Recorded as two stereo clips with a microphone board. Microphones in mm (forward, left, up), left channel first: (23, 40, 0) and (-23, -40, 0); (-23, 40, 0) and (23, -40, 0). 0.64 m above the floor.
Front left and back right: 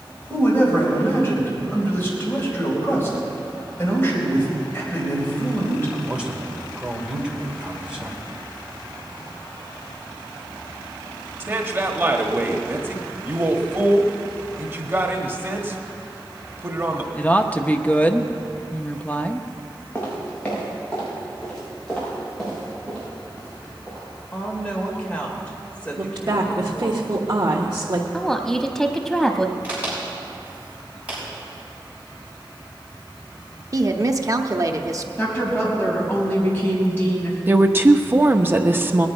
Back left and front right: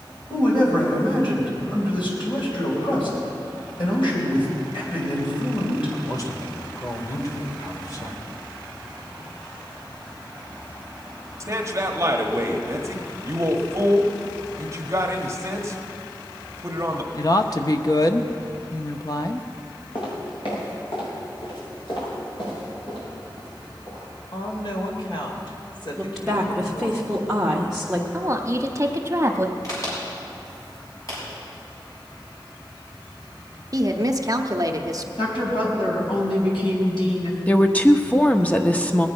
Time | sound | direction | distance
0.3 | a man speaking | 125° left | 4 m
6.0 | a man speaking | 160° left | 2.5 m
11.4 | a man speaking | 75° right | 1.3 m
17.1 | a woman speaking | 125° left | 0.8 m
19.9 | footsteps | 130° left | 6.5 m
24.3 | a woman speaking | 135° left | 2.5 m
26.0 | a woman speaking | 145° right | 1.3 m
28.1 | a woman speaking | 25° right | 0.9 m
29.6 | a crack | 170° left | 5.5 m
33.7 | a woman speaking | 85° right | 0.9 m
35.2 | a woman speaking | 130° left | 4.5 m
37.5 | a woman speaking | 175° right | 0.8 m